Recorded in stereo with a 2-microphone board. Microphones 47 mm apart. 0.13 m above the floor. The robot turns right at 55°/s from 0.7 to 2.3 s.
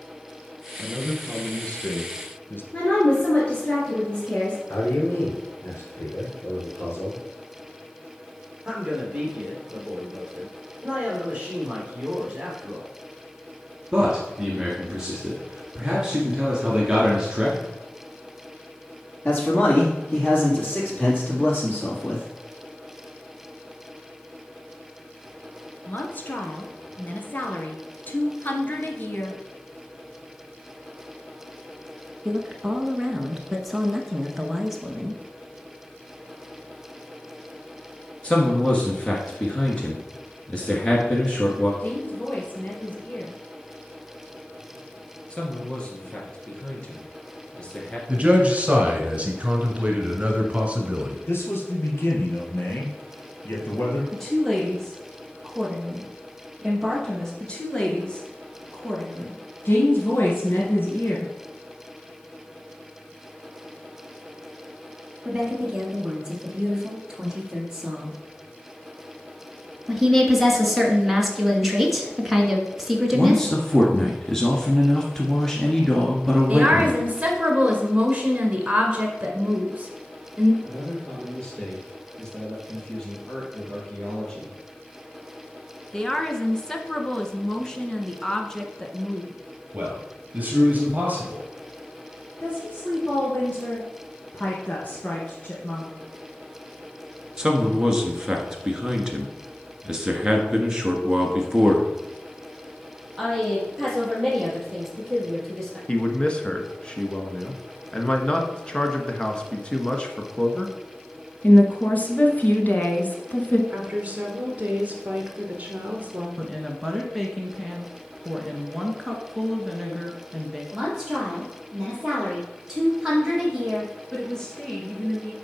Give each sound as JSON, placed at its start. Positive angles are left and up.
{"t": 0.8, "sound": "a man speaking", "azimuth_deg": -10, "distance_m": 1.7}
{"t": 2.7, "sound": "a woman speaking", "side_deg": 25, "distance_m": 2.5}
{"t": 4.7, "sound": "a man speaking", "side_deg": 65, "distance_m": 3.5}
{"t": 8.7, "sound": "a man speaking", "side_deg": -20, "distance_m": 3.5}
{"t": 13.9, "sound": "a man speaking", "side_deg": -15, "distance_m": 1.9}
{"t": 19.2, "sound": "a man speaking", "side_deg": 30, "distance_m": 3.0}
{"t": 25.9, "sound": "a woman speaking", "side_deg": 45, "distance_m": 1.6}
{"t": 32.2, "sound": "a woman speaking", "side_deg": -5, "distance_m": 1.1}
{"t": 38.2, "sound": "a man speaking", "side_deg": 20, "distance_m": 1.6}
{"t": 41.8, "sound": "a woman speaking", "side_deg": 35, "distance_m": 2.5}
{"t": 45.3, "sound": "a man speaking", "side_deg": 25, "distance_m": 2.5}
{"t": 48.1, "sound": "a man speaking", "side_deg": -30, "distance_m": 1.7}
{"t": 51.3, "sound": "a man speaking", "side_deg": 55, "distance_m": 2.5}
{"t": 54.1, "sound": "a woman speaking", "side_deg": 10, "distance_m": 4.0}
{"t": 57.4, "sound": "a woman speaking", "side_deg": 25, "distance_m": 2.5}
{"t": 59.6, "sound": "a woman speaking", "side_deg": 45, "distance_m": 1.7}
{"t": 65.2, "sound": "a woman speaking", "side_deg": -10, "distance_m": 2.5}
{"t": 69.9, "sound": "a woman speaking", "side_deg": 0, "distance_m": 1.9}
{"t": 73.1, "sound": "a man speaking", "side_deg": 10, "distance_m": 1.4}
{"t": 76.5, "sound": "a woman speaking", "side_deg": -20, "distance_m": 1.6}
{"t": 80.6, "sound": "a man speaking", "side_deg": 15, "distance_m": 4.0}
{"t": 85.9, "sound": "a woman speaking", "side_deg": 15, "distance_m": 1.1}
{"t": 89.7, "sound": "a man speaking", "side_deg": -35, "distance_m": 2.5}
{"t": 92.4, "sound": "a woman speaking", "side_deg": 35, "distance_m": 1.8}
{"t": 97.4, "sound": "a man speaking", "side_deg": -10, "distance_m": 1.6}
{"t": 103.2, "sound": "a woman speaking", "side_deg": 0, "distance_m": 4.0}
{"t": 105.9, "sound": "a man speaking", "side_deg": 20, "distance_m": 1.3}
{"t": 111.4, "sound": "a woman speaking", "side_deg": 35, "distance_m": 1.5}
{"t": 113.7, "sound": "a woman speaking", "side_deg": -30, "distance_m": 1.8}
{"t": 116.4, "sound": "a woman speaking", "side_deg": 0, "distance_m": 1.2}
{"t": 120.7, "sound": "a woman speaking", "side_deg": -10, "distance_m": 4.5}
{"t": 124.1, "sound": "a woman speaking", "side_deg": 20, "distance_m": 2.5}